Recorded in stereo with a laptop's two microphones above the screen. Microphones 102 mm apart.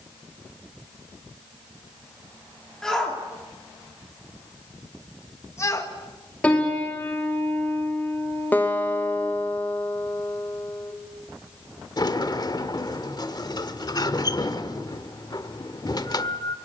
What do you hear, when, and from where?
2.8 s a shout: 5° left (ahead or behind), 3 m; by 5.9 s 35° left (ahead or behind), 1.6 m
6.4 s a piano: 15° left (ahead or behind), 3 m
8.5 s a guitar: 20° left (ahead or behind), 1.4 m
12.0 s a sliding door: 40° left (ahead or behind), 1.2 m